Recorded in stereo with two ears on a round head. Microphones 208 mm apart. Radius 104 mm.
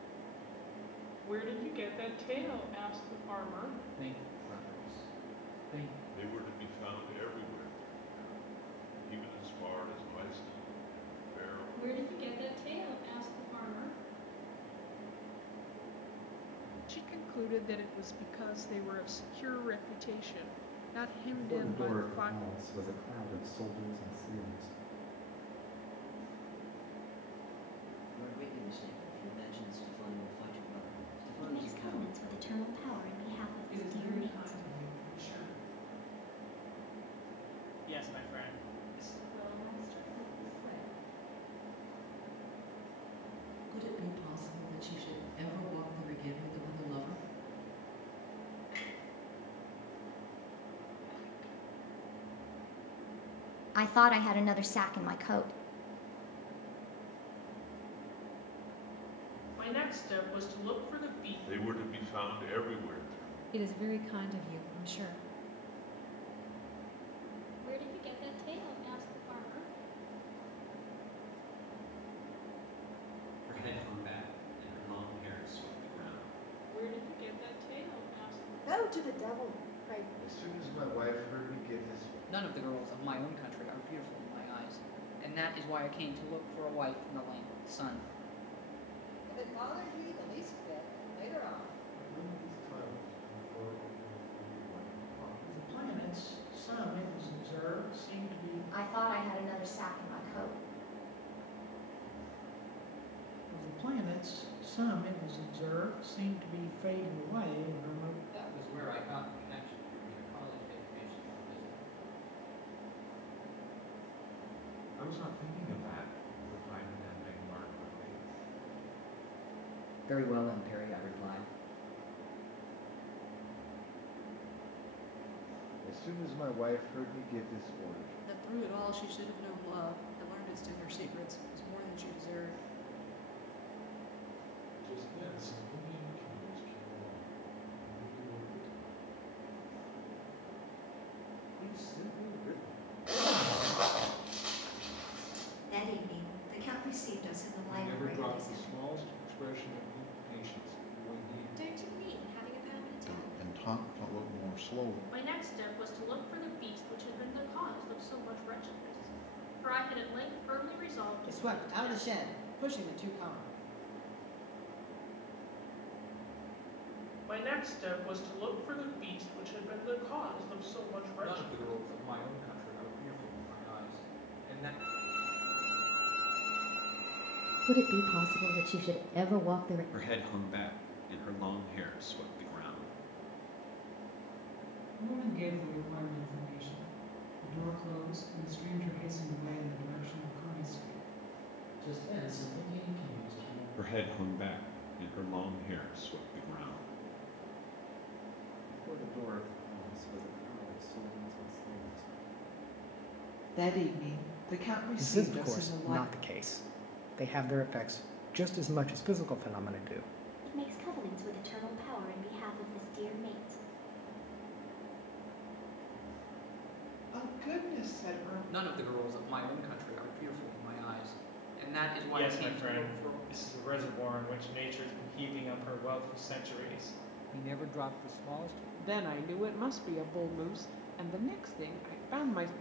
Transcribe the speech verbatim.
"Where did you get that tail?" asked the farmer. Think, Freckles. Think. They were to be found everywhere, Little Bear, even as far as Iceland and the Faroes. "Where did you get that tail?" asked the farmer. She concluded that it was because they were of secure reputation, not hemmed in by the fire. Before the palace was a crowd of soldiers and sailors. Lord Wigglesnake, if you imagine Stefani will fight your brother. He makes covenants with eternal power in behalf of his dear mate. It is very kind of you, to be sure. Yes, my friend. Well, Master, help this way. Could it be possible that she should ever walk there again with another lover? I thought I had another sack in my coat. My next step was to look for the feet. They were to be found everywhere. It is very kind of you, I'm sure. "Where did you get that tail?" asked the farmer. Her head hung back, and her long hair swept the ground. "Where did you get that tail?" asked the farmer. "Go to the devil!" cried. As soon as my wife heard me give this speech. None of the girls of my own country are beautiful in my eyes, and that is why I came to look for a wife in the land of the sun. If it bothers you the least bit, later on. But none of these titles confer upon me the right to property. The planets, Sun and Zur, seem to be. I thought I had another sack in my coat. The planets, Sun and Zur, seem to be fading away in remote. That was where I got the connection between a college education and wisdom. I was not thinking of that, replied Madame Danglars quickly. Very well then, Perry, I replied. As soon as my wife heard me give this order. That through it all she should have known love, and learned its tender secrets, was more than she deserved. Just then some Indian canoes came along, moving with the tide. He's simply ripping. That evening, the Count received us in the library. He never dropped the smallest expression of impatience when he. Don't you mean having a permanent home? And talk a little more slowly. My next step was to look for the beast which had been the cause of so much wretchedness, for I had at length firmly resolved to. It swept out of the shed, pushing the two common. My next step was to look for the beast which had been the cause of so much wretchedness. None of the girls of my own country are beautiful in my eyes, and that. Could it be possible that she should ever walk there? Her head hung back, and her long hair swept the ground. The woman gave the required information. The door closed, and the stranger hastened away in the direction of Kearny Street. Just then, some Indian canoes came along. Her head hung back, and her long hair swept the ground. Before the door of the palace was a crowd of soldiers and sailors. That evening, the Count received us in the library. This is, of course, not the case. They have their effects just as much as physical phenomena do. It makes covenants with eternal power in behalf of his dear mate. Oh, goodness, said Irma. None of the girls of my own country are beautiful in my eyes, and that is why yes, I came my friend, to look for. This is a reservoir in which nature has been heaving up her wealth for centuries. He never dropped the smallest. Then I knew it must be a bull moose, and the next thing I found my.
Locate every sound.
1.2 s a woman speaking: 5° right (ahead or behind), 3 m
4.0 s a man speaking: 15° right (ahead or behind), 1.0 m
6.1 s a man speaking: 35° left (ahead or behind), 2 m
11.8 s a woman speaking: 35° right (ahead or behind), 4.5 m
16.9 s a woman speaking: 50° left (ahead or behind), 0.6 m
21.3 s a man speaking: 20° right (ahead or behind), 2 m
28.2 s a man speaking: 35° left (ahead or behind), 1.4 m
31.4 s a woman speaking: 55° left (ahead or behind), 1.8 m
33.7 s a woman speaking: 70° right (ahead or behind), 2.5 m
37.9 s a man speaking: 15° left (ahead or behind), 1.5 m
39.3 s a woman speaking: 65° right (ahead or behind), 4.5 m
43.7 s a woman speaking: 55° right (ahead or behind), 6 m
48.7 s a clunk: 45° left (ahead or behind), 3.5 m
53.8 s a woman speaking: 40° left (ahead or behind), 0.6 m
59.6 s a woman speaking: 80° left, 3.5 m
61.5 s a man speaking: 5° left (ahead or behind), 2.5 m
63.5 s a woman speaking: 25° right (ahead or behind), 0.8 m
67.6 s a woman speaking: 25° right (ahead or behind), 1.6 m
73.5 s a man speaking: 65° right (ahead or behind), 5 m
76.7 s a woman speaking: 20° left (ahead or behind), 2 m
78.7 s a woman speaking: 15° left (ahead or behind), 1.5 m
80.2 s a man speaking: 60° left (ahead or behind), 2.5 m
82.3 s a man speaking: 30° left (ahead or behind), 1.0 m
89.3 s a woman speaking: 30° left (ahead or behind), 3.5 m
92.0 s a man speaking: 15° left (ahead or behind), 7 m
95.4 s a man speaking: 55° left (ahead or behind), 5.5 m
98.7 s a woman speaking: 20° left (ahead or behind), 5 m
103.5 s a man speaking: 45° right (ahead or behind), 1.6 m
108.3 s a man speaking: 10° right (ahead or behind), 5.5 m
115.0 s a man speaking: 10° left (ahead or behind), 4 m
120.1 s a man speaking: 40° left (ahead or behind), 1.1 m
125.8 s a man speaking: 15° left (ahead or behind), 0.7 m
128.2 s a woman speaking: 55° left (ahead or behind), 1.0 m
134.8 s a man speaking: 30° right (ahead or behind), 4.5 m
141.6 s a man speaking: 70° left (ahead or behind), 1.8 m
143.1 s a zipper: 5° right (ahead or behind), 2 m
145.7 s a woman speaking: 50° left (ahead or behind), 3 m
147.7 s a man speaking: 15° left (ahead or behind), 2.5 m
151.5 s a woman speaking: 40° right (ahead or behind), 2 m
153.1 s a man speaking: 30° left (ahead or behind), 1.0 m
155.1 s a woman speaking: 75° left (ahead or behind), 2.5 m
161.3 s a man speaking: 30° right (ahead or behind), 1.5 m
167.3 s a woman speaking: 5° right (ahead or behind), 3.5 m
171.2 s a man speaking: 25° right (ahead or behind), 2.5 m
174.8 s a violin: 10° right (ahead or behind), 1.9 m
177.7 s a woman speaking: 10° right (ahead or behind), 0.6 m
179.9 s a man speaking: 50° left (ahead or behind), 1.1 m
185.0 s a woman speaking: 40° right (ahead or behind), 7 m
191.8 s a man speaking: 55° left (ahead or behind), 3.5 m
193.8 s a man speaking: 30° left (ahead or behind), 0.9 m
198.7 s a man speaking: 15° right (ahead or behind), 1.7 m
203.6 s a woman speaking: 30° left (ahead or behind), 1.3 m
205.0 s a man speaking: 10° right (ahead or behind), 0.6 m
210.4 s a woman speaking: 10° right (ahead or behind), 1.7 m
217.1 s a woman speaking: 35° left (ahead or behind), 3 m
218.5 s a man speaking: 75° right (ahead or behind), 1.9 m
222.1 s a man speaking: 25° left (ahead or behind), 3 m
227.3 s a man speaking: 10° left (ahead or behind), 0.6 m
228.8 s a woman speaking: 20° right (ahead or behind), 0.8 m